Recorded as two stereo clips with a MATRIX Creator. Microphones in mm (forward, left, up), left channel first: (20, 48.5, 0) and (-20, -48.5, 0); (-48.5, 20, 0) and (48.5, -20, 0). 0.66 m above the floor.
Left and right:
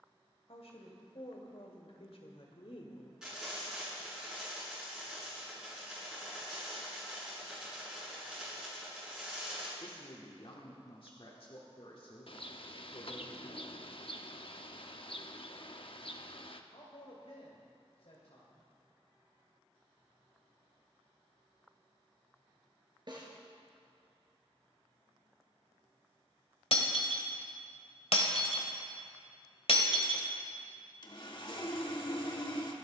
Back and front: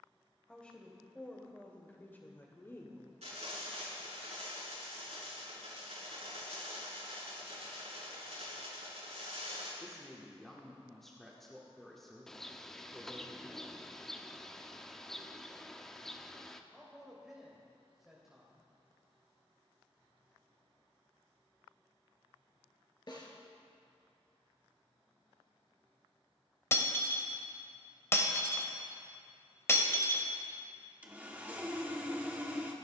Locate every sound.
0.5 s a woman speaking: 75° left, 3 m; by 3.1 s 95° left, 1.9 m
3.2 s frying: 30° right, 7 m
9.8 s a woman speaking: 70° left, 2.0 m
12.3 s a bird: 70° left, 0.8 m
16.7 s a man speaking: 65° left, 2.5 m
23.1 s a snare drum: 155° right, 3.5 m
26.7 s breaking glass: 90° left, 1.7 m
31.0 s sawing: 50° left, 1.6 m